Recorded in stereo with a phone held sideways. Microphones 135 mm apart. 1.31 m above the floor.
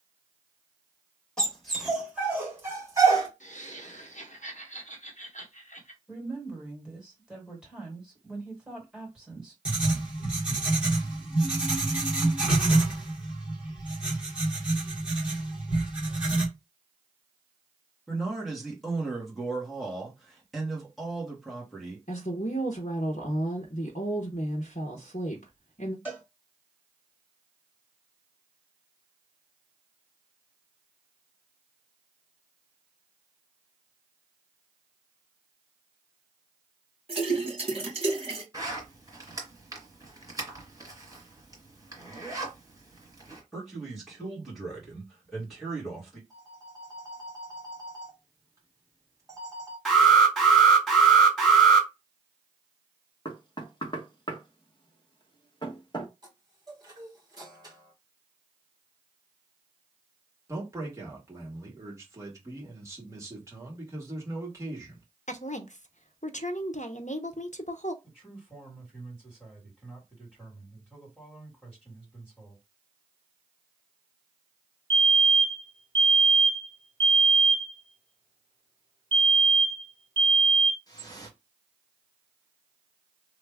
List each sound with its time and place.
1.4 s a dog barking: 5° left (ahead or behind), 1.6 m; by 3.3 s 30° right (ahead or behind), 1.9 m
3.4 s laughter: 65° left (ahead or behind), 1.1 m
6.1 s a woman speaking: 5° right (ahead or behind), 2 m
9.7 s writing: 5° right (ahead or behind), 1.4 m
18.1 s a man speaking: centre (ahead or behind), 1.3 m
22.1 s a woman speaking: 85° left, 0.7 m
26.1 s a cowbell: 10° right (ahead or behind), 2.5 m
37.1 s a splash: 45° right (ahead or behind), 1.8 m
38.5 s a zipper: 25° right (ahead or behind), 2.5 m
43.5 s a man speaking: centre (ahead or behind), 1.7 m
46.3 s a phone ringing: 25° right (ahead or behind), 1.6 m
49.9 s an alarm: centre (ahead or behind), 2 m
53.2 s knocking: 35° left (ahead or behind), 1.0 m
56.2 s a chime: 30° right (ahead or behind), 1.7 m
60.5 s a man speaking: 25° right (ahead or behind), 1.7 m
65.3 s a woman speaking: 65° left (ahead or behind), 0.6 m
68.0 s a man speaking: centre (ahead or behind), 2 m
74.9 s a fire alarm: 40° right (ahead or behind), 1.2 m
80.9 s dripping: 30° left (ahead or behind), 1.0 m